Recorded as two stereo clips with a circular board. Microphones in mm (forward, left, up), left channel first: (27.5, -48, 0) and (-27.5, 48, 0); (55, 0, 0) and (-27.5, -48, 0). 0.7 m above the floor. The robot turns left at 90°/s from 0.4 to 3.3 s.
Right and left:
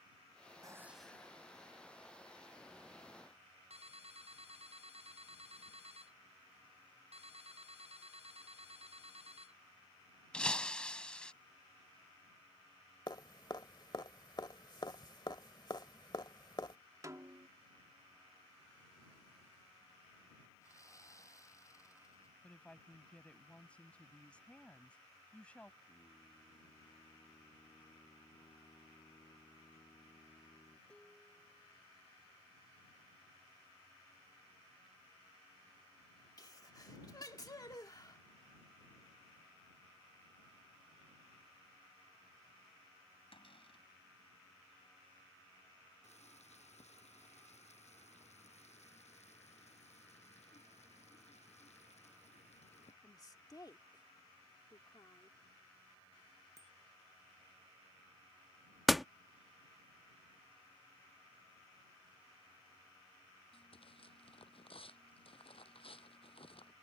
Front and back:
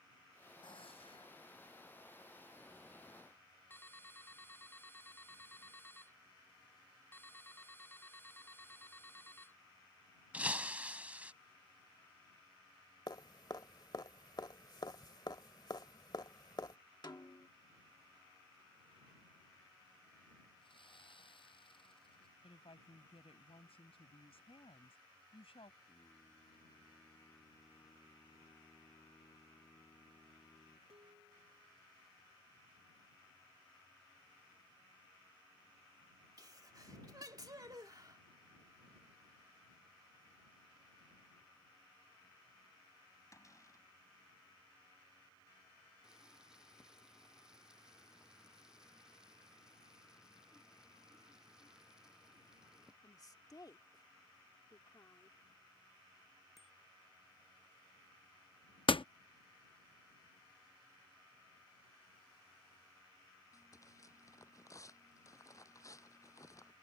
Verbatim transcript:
But if I can get it once into these hands, you shall... Mistake, he cried.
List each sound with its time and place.
0.6 s a gunshot: 65° left; by 1.4 s 10° right
3.7 s a ringtone: 100° left
10.3 s breaking glass: 115° right
13.1 s dripping: 10° right
17.0 s a snare drum: 65° left
20.6 s sawing: straight ahead
22.4 s a woman speaking: 20° left
25.8 s singing: 15° right
30.9 s dishes clattering: 140° right
36.4 s a sneeze: 110° right
43.3 s a cupboard door: 25° right
46.0 s boiling: 65° right
53.0 s a woman speaking: 10° right
56.6 s a bicycle bell: 60° right
58.9 s a door slam: 30° left
63.5 s tearing paper: 25° right